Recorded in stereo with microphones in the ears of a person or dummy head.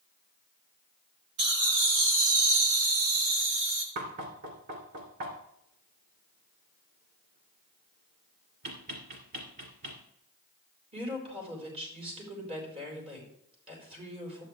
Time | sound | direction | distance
1.4 | laughter | 50° right (ahead or behind) | 1.4 m
4.0 | knocking | 50° right (ahead or behind) | 1.7 m
10.9 | a woman speaking | 35° right (ahead or behind) | 5 m